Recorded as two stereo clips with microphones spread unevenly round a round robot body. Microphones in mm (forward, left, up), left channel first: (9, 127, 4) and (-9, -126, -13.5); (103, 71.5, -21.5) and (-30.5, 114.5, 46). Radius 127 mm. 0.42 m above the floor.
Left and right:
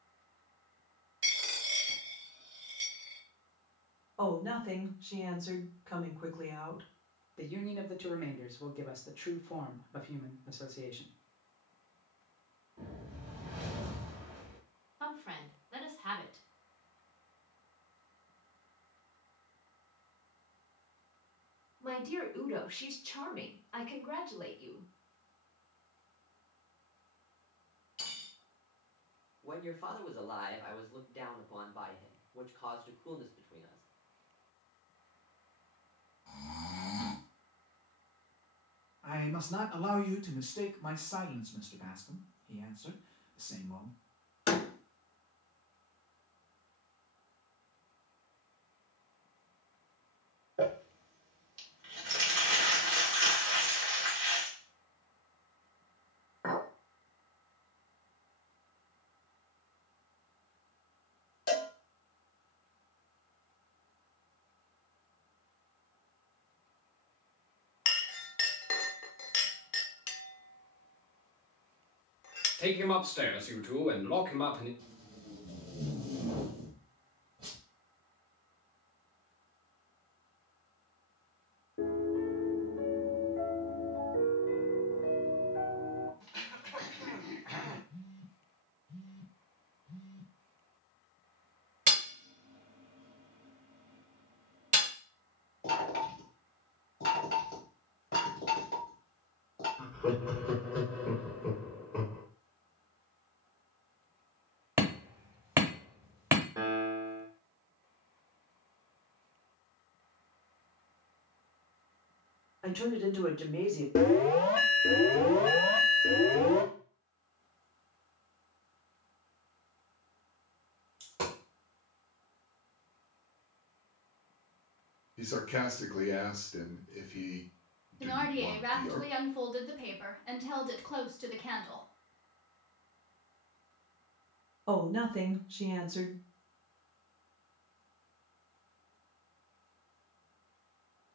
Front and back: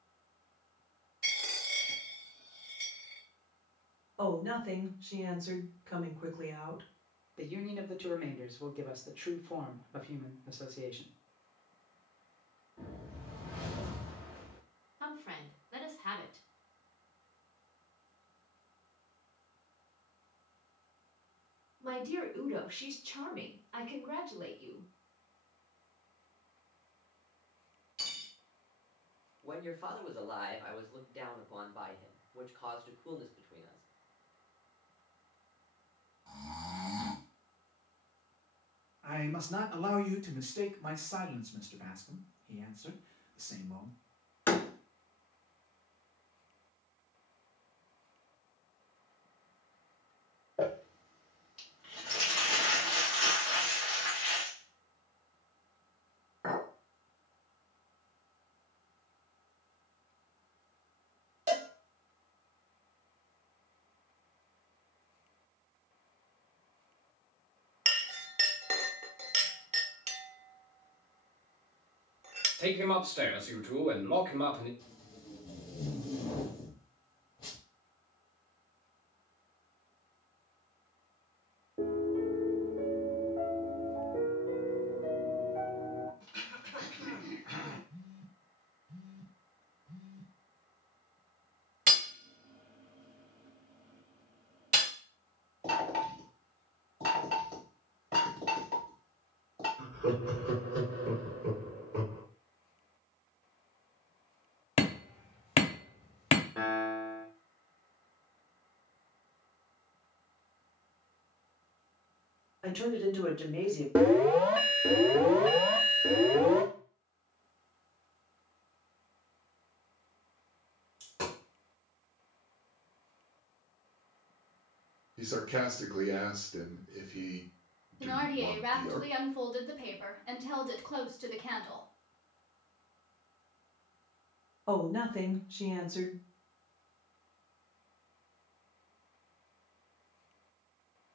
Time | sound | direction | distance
1.2 | a dropped coin | 140° right | 0.7 m
4.2 | a woman speaking | 175° right | 1.6 m
7.4 | a man speaking | 10° left | 0.7 m
12.8 | a whoosh | 90° right | 0.9 m
15.0 | a woman speaking | straight behind | 1.6 m
21.8 | a woman speaking | 165° left | 1.6 m
28.0 | cutlery clinking | 145° left | 1.2 m
29.4 | a man speaking | straight ahead | 1.0 m
36.3 | snoring | 100° left | 0.8 m
39.0 | a man speaking | 155° left | 1.2 m
44.5 | a door slam | 20° left | 0.6 m
50.6 | crumpling | 85° right | 0.9 m
56.4 | a clink | 175° left | 0.9 m
61.5 | a cowbell | 115° left | 1.3 m
67.8 | a clink | 105° left | 0.6 m
72.6 | a man speaking | 175° left | 1.5 m
74.8 | tape being pulled | 30° right | 0.9 m
81.8 | a piano | 135° left | 1.1 m
86.2 | throat clearing | straight behind | 1.9 m
87.9 | a phone buzzing | 145° right | 1.2 m
91.9 | hammering | 145° right | 1.1 m
95.6 | knocking | 140° left | 1.6 m
99.8 | laughter | 175° left | 1.4 m
104.8 | hammering | 15° right | 0.8 m
106.6 | a piano | 60° right | 0.6 m
112.6 | a man speaking | 5° right | 1.2 m
114.0 | an alarm | 45° left | 0.7 m
121.0 | a dropped coin | 160° right | 1.0 m
125.2 | a man speaking | 90° left | 0.8 m
128.0 | a woman speaking | 170° right | 1.4 m
134.7 | a woman speaking | 85° right | 0.7 m